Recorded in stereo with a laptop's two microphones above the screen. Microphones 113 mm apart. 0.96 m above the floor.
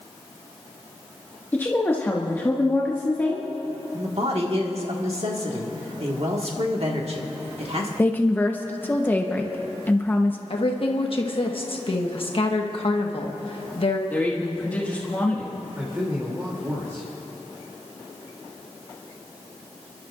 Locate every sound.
1.5 s a woman speaking: 20° left (ahead or behind), 1.5 m
3.9 s a man speaking: 60° right (ahead or behind), 1.7 m
8.0 s a woman speaking: 15° left (ahead or behind), 0.8 m
10.5 s a woman speaking: 55° left (ahead or behind), 1.3 m
14.1 s a man speaking: 15° left (ahead or behind), 1.8 m
15.8 s a man speaking: 20° right (ahead or behind), 3 m